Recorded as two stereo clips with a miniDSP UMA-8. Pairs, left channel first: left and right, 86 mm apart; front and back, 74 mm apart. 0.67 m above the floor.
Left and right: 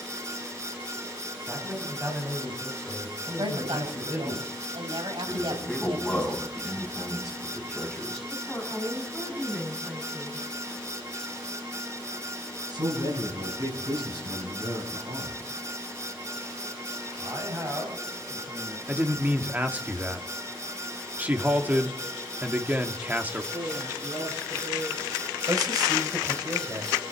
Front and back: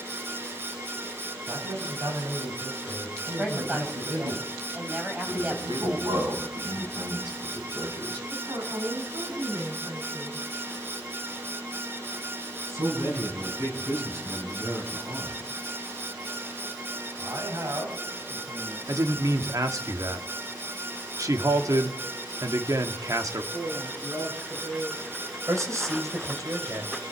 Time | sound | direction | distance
1.5 | a man speaking | 160° right | 4 m
3.4 | a woman speaking | 110° right | 4.5 m
5.3 | a man speaking | 175° left | 6.5 m
8.3 | a woman speaking | straight behind | 4.5 m
12.7 | a man speaking | 130° right | 6.5 m
17.2 | a man speaking | 145° right | 4 m
18.9 | a man speaking | 155° right | 1.6 m
23.5 | a woman speaking | 130° right | 7.5 m
25.5 | a man speaking | 135° right | 2.5 m